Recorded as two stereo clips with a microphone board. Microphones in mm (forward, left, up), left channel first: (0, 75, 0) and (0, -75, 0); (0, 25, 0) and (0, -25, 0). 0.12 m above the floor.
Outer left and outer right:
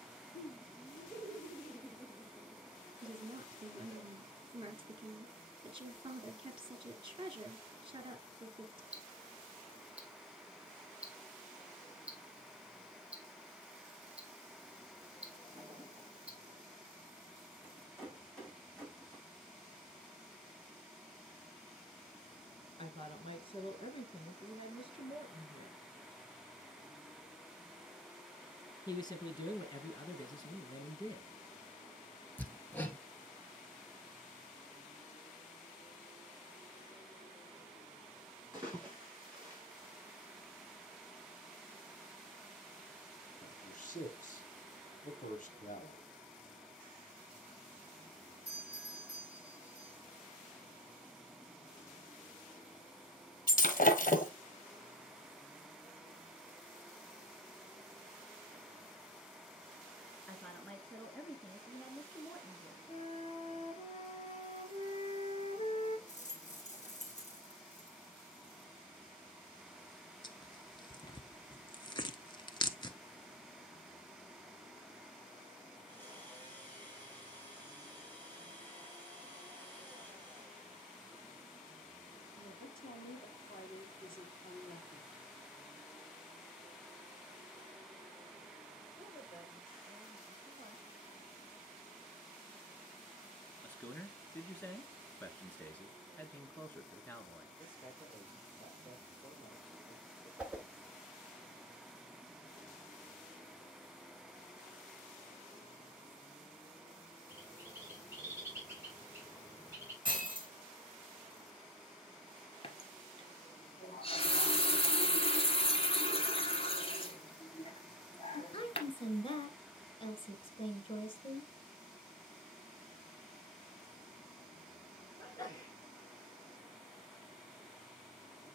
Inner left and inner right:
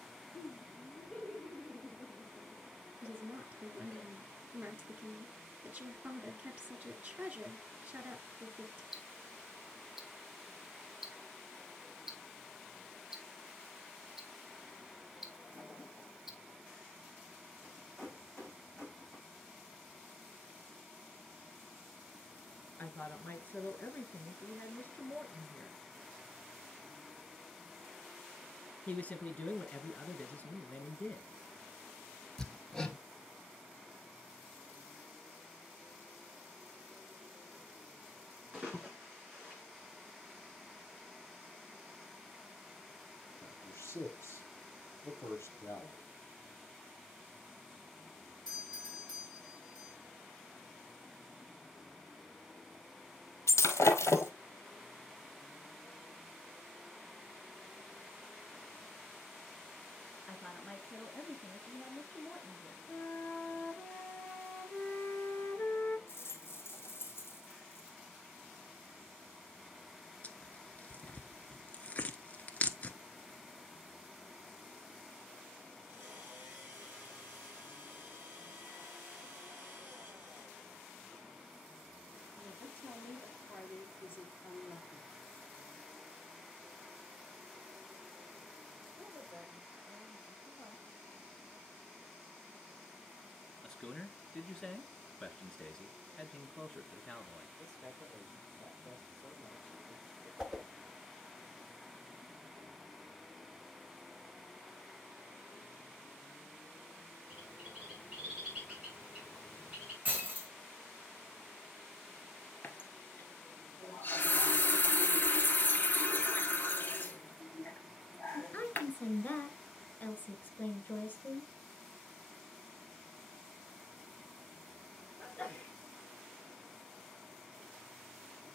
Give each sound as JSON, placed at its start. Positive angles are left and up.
{"t": 0.3, "sound": "laughter", "side_deg": 20, "distance_m": 2.0}
{"t": 3.0, "sound": "a woman speaking", "side_deg": -35, "distance_m": 1.6}
{"t": 8.9, "sound": "ticking", "side_deg": -10, "distance_m": 1.9}
{"t": 15.3, "sound": "a splash", "side_deg": -25, "distance_m": 6.0}
{"t": 17.6, "sound": "a rattle", "side_deg": 5, "distance_m": 6.0}
{"t": 22.8, "sound": "a woman speaking", "side_deg": 40, "distance_m": 1.8}
{"t": 28.9, "sound": "a man speaking", "side_deg": 30, "distance_m": 1.2}
{"t": 32.4, "sound": "hammering", "side_deg": 10, "distance_m": 1.0}
{"t": 38.5, "sound": "a splash", "side_deg": -25, "distance_m": 5.0}
{"t": 43.4, "sound": "a man speaking", "side_deg": 60, "distance_m": 3.0}
{"t": 48.5, "sound": "a doorbell", "side_deg": -10, "distance_m": 6.5}
{"t": 53.5, "sound": "breaking glass", "side_deg": 70, "distance_m": 1.3}
{"t": 60.3, "sound": "a woman speaking", "side_deg": 5, "distance_m": 1.3}
{"t": 62.9, "sound": "a flute", "side_deg": 45, "distance_m": 1.7}
{"t": 66.1, "sound": "a rattle", "side_deg": 50, "distance_m": 2.5}
{"t": 70.2, "sound": "tearing paper", "side_deg": 35, "distance_m": 0.7}
{"t": 75.8, "sound": "a blender", "side_deg": -30, "distance_m": 3.0}
{"t": 82.4, "sound": "a woman speaking", "side_deg": 35, "distance_m": 2.5}
{"t": 89.0, "sound": "a woman speaking", "side_deg": 15, "distance_m": 5.0}
{"t": 93.6, "sound": "a man speaking", "side_deg": 10, "distance_m": 1.1}
{"t": 97.6, "sound": "a man speaking", "side_deg": 15, "distance_m": 3.5}
{"t": 100.4, "sound": "a whoosh", "side_deg": -10, "distance_m": 1.4}
{"t": 107.3, "sound": "a bird", "side_deg": -20, "distance_m": 3.5}
{"t": 110.0, "sound": "breaking glass", "side_deg": -35, "distance_m": 2.0}
{"t": 112.6, "sound": "a running tap", "side_deg": 40, "distance_m": 1.4}
{"t": 118.3, "sound": "a woman speaking", "side_deg": 35, "distance_m": 1.3}
{"t": 125.2, "sound": "a sneeze", "side_deg": 25, "distance_m": 1.6}